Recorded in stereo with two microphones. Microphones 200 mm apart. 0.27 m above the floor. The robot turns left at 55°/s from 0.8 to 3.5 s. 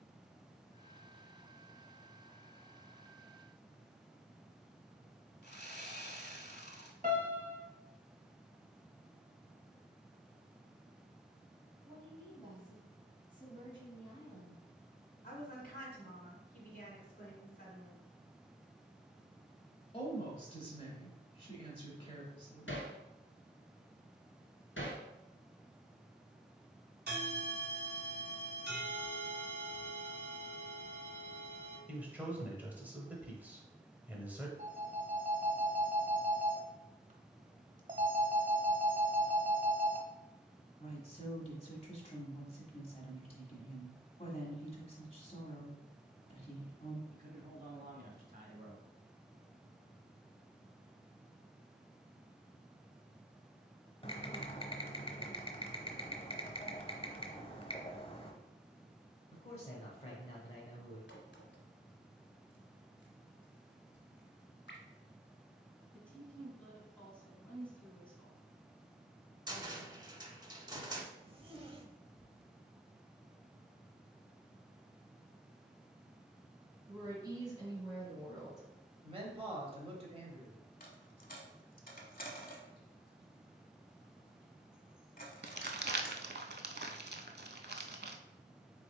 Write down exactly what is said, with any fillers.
What do you mean, Bassett? It's emerging the island. I was unkind to Mama, he began explaining suddenly. Almost, isn't it? She answered carelessly. He was chosen a justice of the peace, and is said. Right so did Sir Tristram what sickness had undertaken him, for then he took such sorrow that he won. He couldn't hold on long enough to tie the rope. Of course I'm not frightened now that I know who. The tingling blood of falsehood runs through his heart. We're at ease anywhere in the world. The men paused and looked at Andrew.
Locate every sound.
5.4 s sawing: 55° left (ahead or behind), 0.7 m
7.0 s a piano: 45° right (ahead or behind), 1.0 m
11.8 s a woman speaking: 25° right (ahead or behind), 2 m
15.2 s a woman speaking: 40° left (ahead or behind), 1.7 m
19.9 s a woman speaking: 25° left (ahead or behind), 1.6 m
22.7 s hammering: 80° left, 1.4 m
27.1 s a bell: 50° right (ahead or behind), 1.5 m
31.9 s a man speaking: 10° right (ahead or behind), 1.0 m
34.6 s a phone ringing: 40° right (ahead or behind), 0.7 m
40.8 s a woman speaking: 30° left (ahead or behind), 1.4 m
47.1 s a man speaking: 45° right (ahead or behind), 1.4 m
54.0 s typing on a keyboard: 30° left (ahead or behind), 0.7 m
59.3 s a man speaking: 30° left (ahead or behind), 1.1 m
61.1 s a crack: 70° left (ahead or behind), 1.3 m
65.9 s a woman speaking: 10° left (ahead or behind), 2 m
69.5 s a cupboard door: 20° right (ahead or behind), 0.7 m
71.2 s a zipper: 25° right (ahead or behind), 0.6 m
76.9 s a woman speaking: 20° right (ahead or behind), 2.5 m
79.0 s a man speaking: 30° right (ahead or behind), 1.2 m
80.8 s a dropped coin: 45° left (ahead or behind), 0.7 m
85.4 s crumpling: 60° right (ahead or behind), 0.5 m